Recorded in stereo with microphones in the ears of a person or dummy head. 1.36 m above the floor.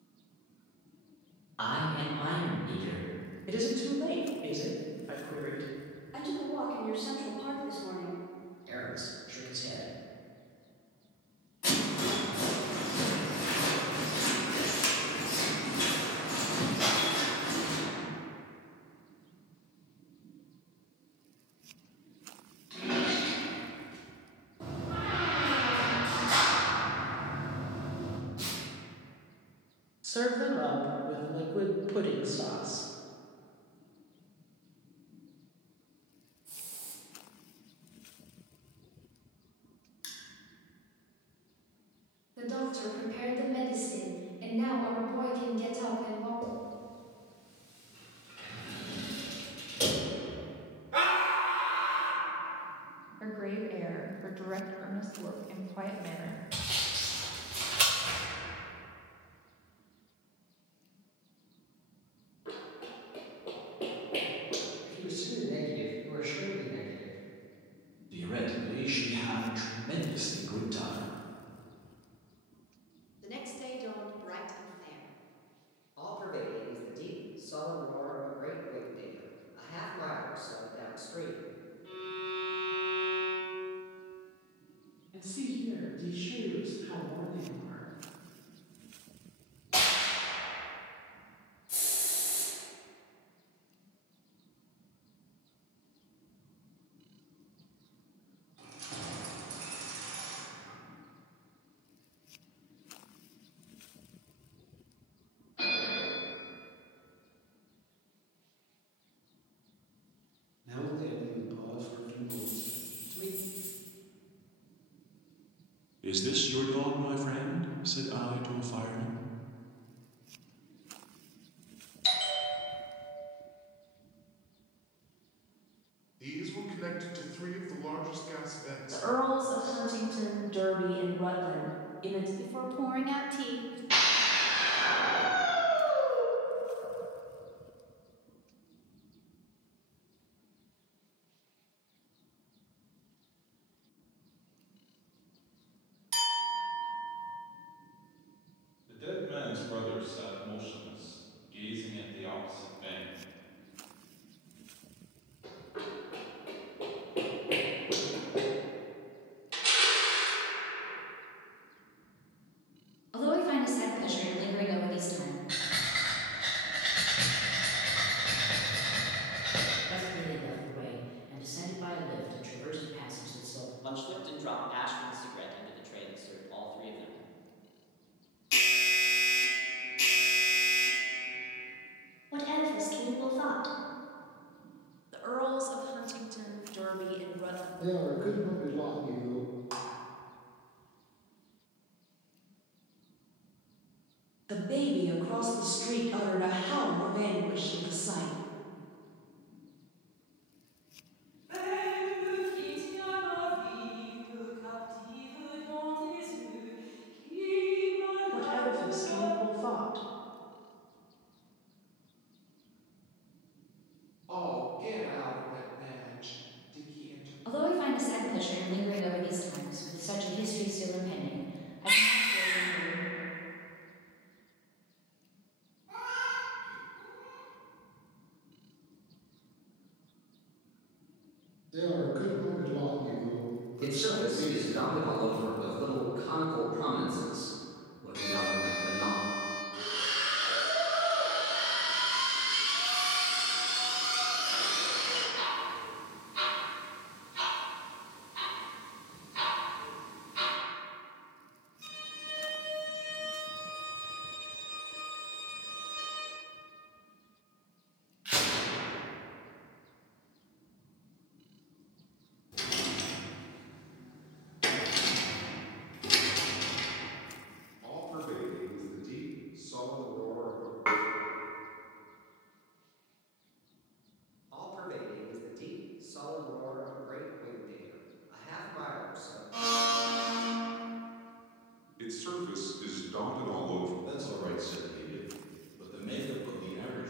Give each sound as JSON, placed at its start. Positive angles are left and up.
{"t": 1.6, "sound": "a man speaking", "side_deg": 15, "distance_m": 1.1}
{"t": 3.5, "sound": "a woman speaking", "side_deg": -10, "distance_m": 0.8}
{"t": 6.1, "sound": "a woman speaking", "side_deg": 0, "distance_m": 1.5}
{"t": 8.7, "sound": "a man speaking", "side_deg": -80, "distance_m": 1.7}
{"t": 11.6, "sound": "a rattle", "side_deg": 45, "distance_m": 1.4}
{"t": 16.8, "sound": "crushing", "side_deg": 5, "distance_m": 1.0}
{"t": 22.7, "sound": "a drawer", "side_deg": -5, "distance_m": 0.9}
{"t": 24.6, "sound": "a door slam", "side_deg": -25, "distance_m": 0.6}
{"t": 28.4, "sound": "tearing paper", "side_deg": -15, "distance_m": 0.9}
{"t": 30.0, "sound": "a woman speaking", "side_deg": -10, "distance_m": 0.6}
{"t": 36.5, "sound": "a hiss", "side_deg": -50, "distance_m": 1.4}
{"t": 40.0, "sound": "crushing", "side_deg": 60, "distance_m": 0.7}
{"t": 42.4, "sound": "a woman speaking", "side_deg": -60, "distance_m": 1.5}
{"t": 46.4, "sound": "a drawer", "side_deg": -5, "distance_m": 1.3}
{"t": 50.9, "sound": "a scream", "side_deg": -70, "distance_m": 1.2}
{"t": 53.2, "sound": "a woman speaking", "side_deg": -5, "distance_m": 0.5}
{"t": 56.5, "sound": "sawing", "side_deg": -25, "distance_m": 0.6}
{"t": 62.5, "sound": "running footsteps", "side_deg": 30, "distance_m": 1.7}
{"t": 64.8, "sound": "a man speaking", "side_deg": -35, "distance_m": 1.9}
{"t": 68.1, "sound": "a man speaking", "side_deg": -20, "distance_m": 0.8}
{"t": 73.2, "sound": "a woman speaking", "side_deg": 50, "distance_m": 0.8}
{"t": 76.0, "sound": "a man speaking", "side_deg": 60, "distance_m": 1.0}
{"t": 81.8, "sound": "a violin", "side_deg": 25, "distance_m": 1.0}
{"t": 85.1, "sound": "a woman speaking", "side_deg": -25, "distance_m": 1.9}
{"t": 89.7, "sound": "a gunshot", "side_deg": 35, "distance_m": 1.8}
{"t": 91.7, "sound": "a hiss", "side_deg": 45, "distance_m": 1.0}
{"t": 98.6, "sound": "keys jangling", "side_deg": -65, "distance_m": 0.9}
{"t": 105.6, "sound": "a bell", "side_deg": 20, "distance_m": 1.3}
{"t": 110.7, "sound": "a man speaking", "side_deg": -80, "distance_m": 0.9}
{"t": 112.3, "sound": "keys jangling", "side_deg": 15, "distance_m": 1.0}
{"t": 116.0, "sound": "a man speaking", "side_deg": -35, "distance_m": 0.5}
{"t": 122.0, "sound": "a bell", "side_deg": 35, "distance_m": 0.6}
{"t": 126.2, "sound": "a man speaking", "side_deg": 0, "distance_m": 0.6}
{"t": 128.9, "sound": "a woman speaking", "side_deg": -5, "distance_m": 1.1}
{"t": 132.4, "sound": "a woman speaking", "side_deg": -30, "distance_m": 0.5}
{"t": 133.9, "sound": "a scream", "side_deg": -25, "distance_m": 0.8}
{"t": 146.1, "sound": "a clink", "side_deg": -60, "distance_m": 1.7}
{"t": 148.9, "sound": "a man speaking", "side_deg": -30, "distance_m": 1.5}
{"t": 155.4, "sound": "running footsteps", "side_deg": 30, "distance_m": 1.8}
{"t": 159.5, "sound": "crushing", "side_deg": -25, "distance_m": 0.6}
{"t": 163.1, "sound": "a woman speaking", "side_deg": 55, "distance_m": 0.6}
{"t": 165.5, "sound": "breathing", "side_deg": -5, "distance_m": 0.6}
{"t": 169.9, "sound": "a man speaking", "side_deg": -40, "distance_m": 1.2}
{"t": 173.8, "sound": "a man speaking", "side_deg": 35, "distance_m": 0.5}
{"t": 178.5, "sound": "an alarm", "side_deg": 65, "distance_m": 0.8}
{"t": 182.3, "sound": "a woman speaking", "side_deg": 40, "distance_m": 1.0}
{"t": 185.1, "sound": "a woman speaking", "side_deg": -40, "distance_m": 0.5}
{"t": 187.8, "sound": "a man speaking", "side_deg": -5, "distance_m": 1.1}
{"t": 189.7, "sound": "a clap", "side_deg": -80, "distance_m": 1.4}
{"t": 194.5, "sound": "a woman speaking", "side_deg": -20, "distance_m": 0.8}
{"t": 201.5, "sound": "dripping", "side_deg": -30, "distance_m": 1.8}
{"t": 208.3, "sound": "a woman speaking", "side_deg": 15, "distance_m": 0.5}
{"t": 214.3, "sound": "a woman speaking", "side_deg": -35, "distance_m": 1.5}
{"t": 217.4, "sound": "a woman speaking", "side_deg": 30, "distance_m": 0.7}
{"t": 221.9, "sound": "a baby crying", "side_deg": 5, "distance_m": 1.0}
{"t": 225.9, "sound": "a cat meowing", "side_deg": -50, "distance_m": 1.2}
{"t": 231.7, "sound": "a man speaking", "side_deg": -75, "distance_m": 1.3}
{"t": 233.8, "sound": "a man speaking", "side_deg": -55, "distance_m": 0.8}
{"t": 238.1, "sound": "a violin", "side_deg": 55, "distance_m": 0.7}
{"t": 239.7, "sound": "a splash", "side_deg": -70, "distance_m": 1.8}
{"t": 245.3, "sound": "ticking", "side_deg": -55, "distance_m": 1.9}
{"t": 251.8, "sound": "a violin", "side_deg": 45, "distance_m": 0.8}
{"t": 258.2, "sound": "a gunshot", "side_deg": -5, "distance_m": 0.8}
{"t": 262.5, "sound": "a rattle", "side_deg": 25, "distance_m": 0.7}
{"t": 267.8, "sound": "a man speaking", "side_deg": -55, "distance_m": 1.9}
{"t": 270.9, "sound": "dishes clattering", "side_deg": -5, "distance_m": 0.9}
{"t": 274.5, "sound": "a man speaking", "side_deg": -55, "distance_m": 0.9}
{"t": 279.5, "sound": "a blender", "side_deg": -70, "distance_m": 1.0}
{"t": 282.0, "sound": "a man speaking", "side_deg": -80, "distance_m": 0.8}
{"t": 284.0, "sound": "a man speaking", "side_deg": -15, "distance_m": 1.3}